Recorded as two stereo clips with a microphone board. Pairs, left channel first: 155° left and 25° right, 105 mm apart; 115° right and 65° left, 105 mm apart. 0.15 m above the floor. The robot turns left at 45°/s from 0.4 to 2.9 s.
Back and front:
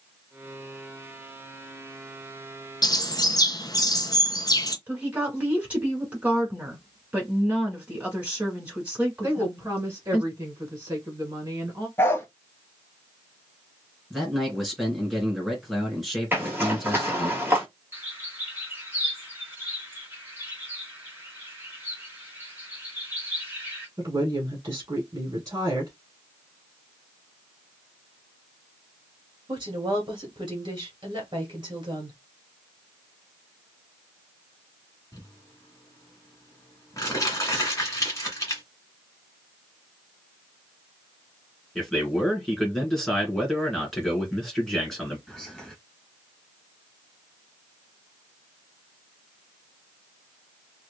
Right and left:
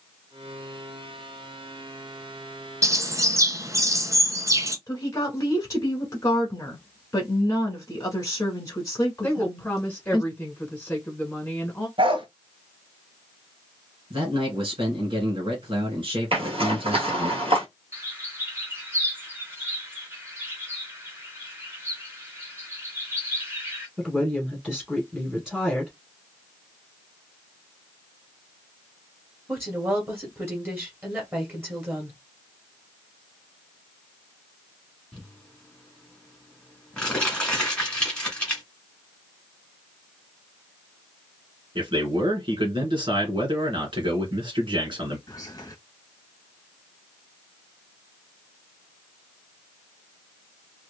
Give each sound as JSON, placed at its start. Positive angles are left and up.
{"t": 2.8, "sound": "a bird", "azimuth_deg": 120, "distance_m": 0.6}
{"t": 4.9, "sound": "a woman speaking", "azimuth_deg": -85, "distance_m": 1.2}
{"t": 9.2, "sound": "a woman speaking", "azimuth_deg": -50, "distance_m": 1.2}
{"t": 12.0, "sound": "a dog barking", "azimuth_deg": 95, "distance_m": 0.7}
{"t": 14.1, "sound": "a man speaking", "azimuth_deg": 65, "distance_m": 2.0}
{"t": 16.3, "sound": "a zipper", "azimuth_deg": 45, "distance_m": 1.6}
{"t": 17.9, "sound": "a bird", "azimuth_deg": 30, "distance_m": 1.8}
{"t": 24.0, "sound": "a woman speaking", "azimuth_deg": -10, "distance_m": 1.3}
{"t": 29.5, "sound": "a woman speaking", "azimuth_deg": 5, "distance_m": 1.8}
{"t": 35.1, "sound": "crumpling", "azimuth_deg": 180, "distance_m": 1.5}
{"t": 41.8, "sound": "a man speaking", "azimuth_deg": 70, "distance_m": 2.0}
{"t": 45.3, "sound": "whispering", "azimuth_deg": -115, "distance_m": 2.0}